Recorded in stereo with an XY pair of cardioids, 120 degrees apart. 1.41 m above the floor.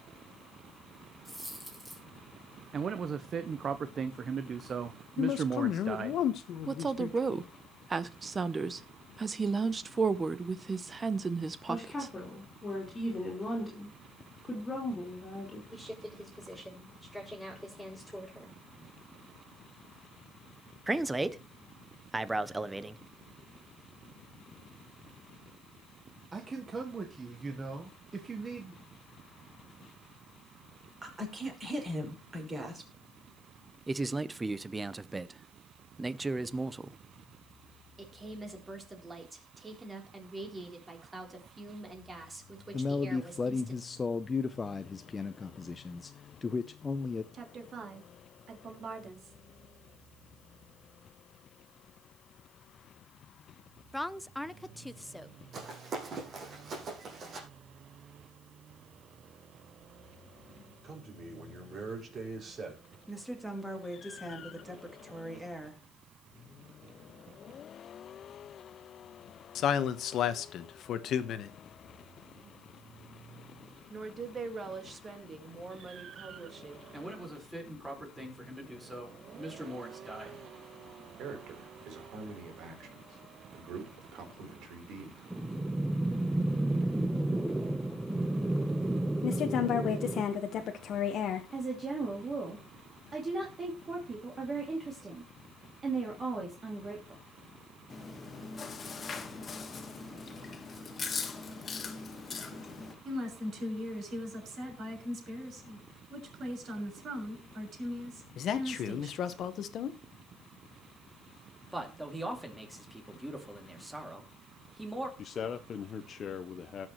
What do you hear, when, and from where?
1.2 s a dropped coin: 10° right, 4 m
2.7 s a man speaking: 40° right, 0.7 m
5.2 s a man speaking: 60° left, 1.0 m
6.7 s a woman speaking: 25° right, 0.6 m
11.7 s a woman speaking: 20° left, 3 m
15.7 s a woman speaking: straight ahead, 6 m
20.9 s a man speaking: 10° right, 0.8 m
26.3 s a man speaking: 25° right, 1.2 m
31.0 s a woman speaking: 25° right, 5.5 m
33.9 s a man speaking: 15° right, 0.6 m
38.0 s a woman speaking: 20° right, 3.5 m
42.7 s a man speaking: 25° left, 0.6 m
47.3 s a woman speaking: 50° right, 2.5 m
53.9 s a woman speaking: 5° left, 0.7 m
55.5 s running footsteps: 40° right, 4.5 m
60.8 s a man speaking: 40° right, 5 m
63.1 s a woman speaking: 5° right, 2.5 m
69.5 s a man speaking: 60° left, 1.1 m
73.9 s a woman speaking: 30° right, 1.9 m
76.9 s a man speaking: 15° right, 4.5 m
81.2 s a man speaking: 65° right, 4 m
85.3 s breathing: 10° right, 0.8 m
89.2 s a woman speaking: 55° left, 1.1 m
91.5 s a woman speaking: 25° right, 2.5 m
97.9 s chewing: 35° left, 1.3 m
103.0 s a woman speaking: 50° right, 6.5 m
108.3 s a man speaking: 55° left, 1.2 m
111.7 s a man speaking: 10° right, 2.5 m
115.2 s a man speaking: 40° left, 0.7 m